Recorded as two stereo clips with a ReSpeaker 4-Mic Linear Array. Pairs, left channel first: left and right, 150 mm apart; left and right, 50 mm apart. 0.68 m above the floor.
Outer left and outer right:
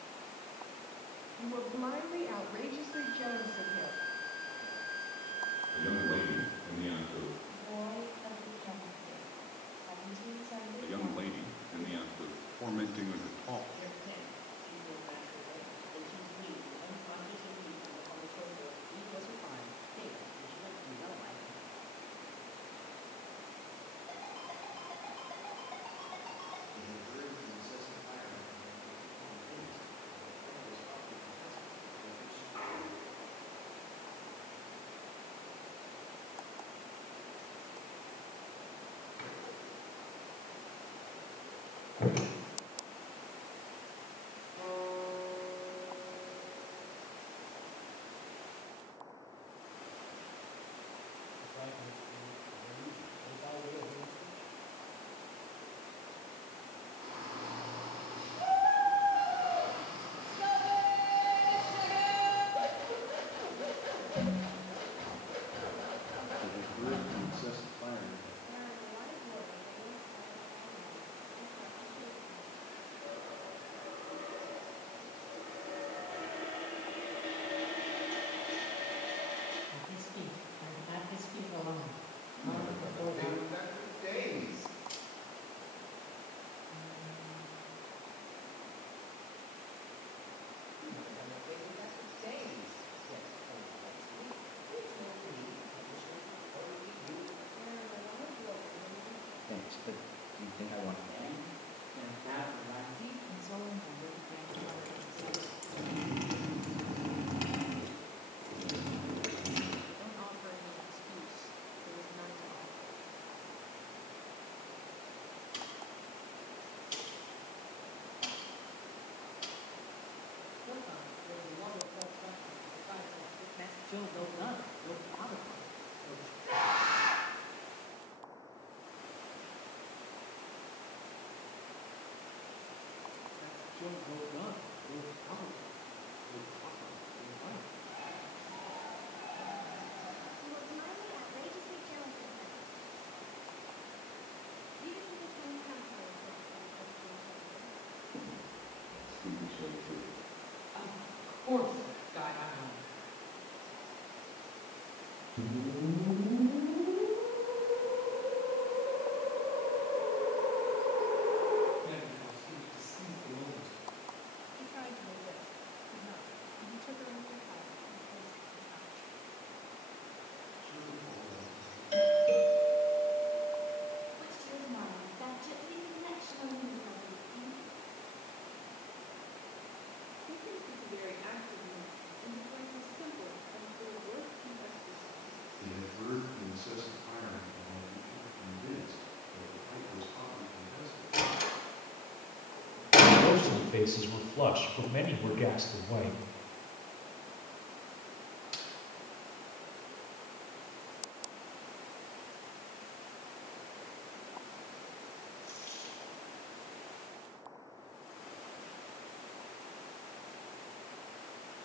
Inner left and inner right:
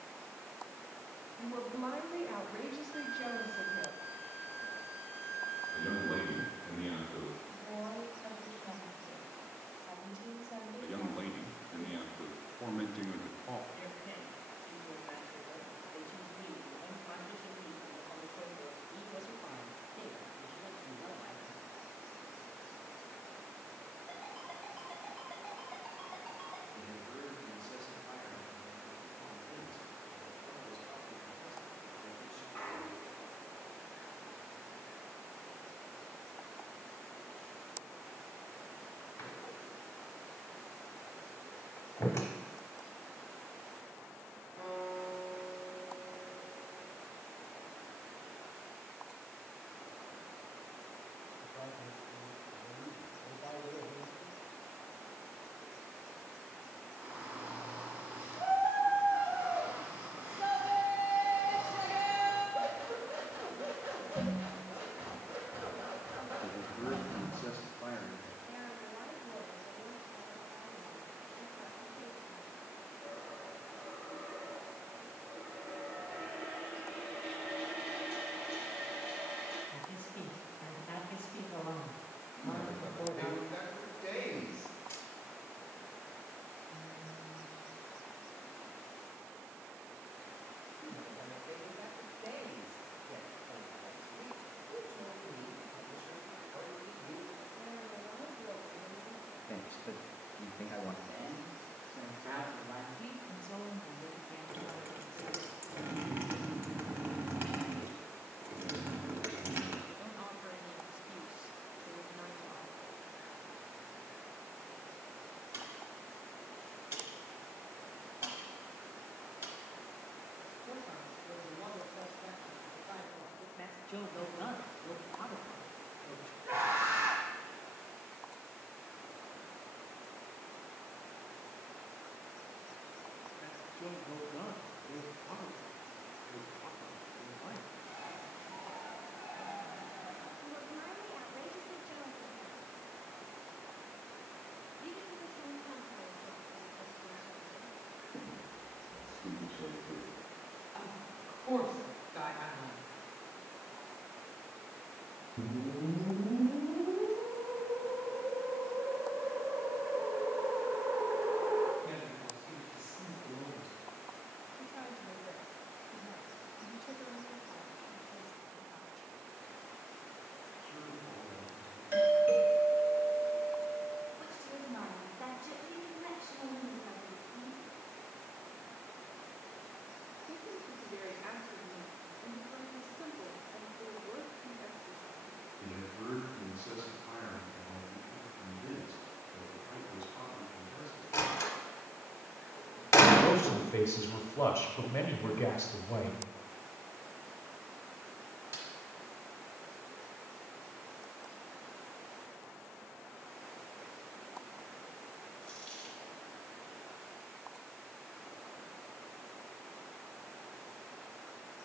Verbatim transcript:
You were blindly, outrageously jealous of him. A young lady in the act of... Boy of decapitated. A young lady in the act of tormenting a guitar. Thanks, but do you think I want a man? Sensato, la deep consoling and little grandfather instincts. Don't offer any excuse. There is none to offer. Sometimes there is a level of satisfaction as a kind of... That's Joe, no gun, no autobahn, no... That's Joe, no gun, no autobahn, no papa in life. You were blindly, outrageously jealous of him. Leave it to the town council, said seventeen seventy. Stevie Shay, too. Of course, Guy Adams. She tried to resist, could not, and he took her under the couch and placed her on the couch. What's your mind, Badger? You lecture on him as I did you. Dickens was a very active man, and his life was simple and full of work and exercise. He had heard the incessant firing and had become convinced that the fight was hotly contested. Most of the faces were flushed, but many were gassed and white.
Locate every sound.
1.4 s a woman speaking: 5° right (ahead or behind), 0.9 m
2.9 s a flute: 20° right (ahead or behind), 2.5 m
5.7 s a man speaking: 15° left (ahead or behind), 2.5 m
7.5 s a woman speaking: 20° right (ahead or behind), 2.5 m
10.8 s a man speaking: centre (ahead or behind), 0.7 m
13.7 s a man speaking: 30° left (ahead or behind), 1.0 m
18.9 s a woman speaking: 5° right (ahead or behind), 0.9 m
24.1 s a ringtone: 5° right (ahead or behind), 3.5 m
26.7 s a man speaking: 10° left (ahead or behind), 1.8 m
32.5 s a clunk: 20° left (ahead or behind), 1.9 m
39.2 s a door slam: 65° left (ahead or behind), 1.0 m
44.6 s a guitar: 30° right (ahead or behind), 3 m
51.4 s a man speaking: 50° left (ahead or behind), 1.1 m
57.0 s a shout: 40° right (ahead or behind), 1.5 m
62.5 s scissors: 40° right (ahead or behind), 1.5 m
66.4 s a man speaking: 40° left (ahead or behind), 0.8 m
68.5 s a woman speaking: 30° right (ahead or behind), 1.1 m
73.0 s a dropped coin: 10° right (ahead or behind), 3 m
79.7 s a man speaking: 35° left (ahead or behind), 1.4 m
82.4 s a man speaking: 10° left (ahead or behind), 2.5 m
84.9 s a camera shutter: 65° left (ahead or behind), 1.0 m
86.7 s a phone buzzing: 15° right (ahead or behind), 1.1 m
90.8 s a man speaking: 50° right (ahead or behind), 1.6 m
97.5 s a woman speaking: 15° right (ahead or behind), 0.9 m
99.5 s a man speaking: 35° left (ahead or behind), 0.6 m
101.1 s a man speaking: 45° right (ahead or behind), 1.4 m
103.0 s a woman speaking: 20° left (ahead or behind), 0.7 m
104.5 s dripping: 50° right (ahead or behind), 1.0 m
109.9 s a woman speaking: 25° right (ahead or behind), 0.5 m
115.5 s a pop: 60° right (ahead or behind), 1.0 m
120.7 s a man speaking: 30° right (ahead or behind), 0.9 m
123.6 s a man speaking: 25° left (ahead or behind), 0.9 m
126.4 s a scream: 55° right (ahead or behind), 1.5 m
133.4 s a man speaking: 40° left (ahead or behind), 0.6 m
137.8 s a bird: 30° right (ahead or behind), 2.0 m
140.4 s a woman speaking: 35° right (ahead or behind), 0.8 m
144.8 s a woman speaking: 15° left (ahead or behind), 1.1 m
148.1 s a squeak: 10° right (ahead or behind), 2.5 m
150.7 s a woman speaking: 10° right (ahead or behind), 3 m
155.4 s a whoosh: 65° right (ahead or behind), 0.9 m
161.8 s a man speaking: 15° right (ahead or behind), 3.5 m
164.6 s a woman speaking: centre (ahead or behind), 0.8 m
170.6 s a man speaking: 25° right (ahead or behind), 3.5 m
171.9 s a doorbell: 45° right (ahead or behind), 1.7 m
174.2 s a woman speaking: 50° right (ahead or behind), 2 m
180.3 s a woman speaking: 45° right (ahead or behind), 1.5 m
185.6 s a man speaking: 30° right (ahead or behind), 2.0 m
191.1 s a door slam: 70° left (ahead or behind), 0.9 m
193.2 s a man speaking: 65° left (ahead or behind), 1.0 m
198.5 s a snare drum: 60° right (ahead or behind), 1.5 m
205.4 s a dropped coin: 20° left (ahead or behind), 0.8 m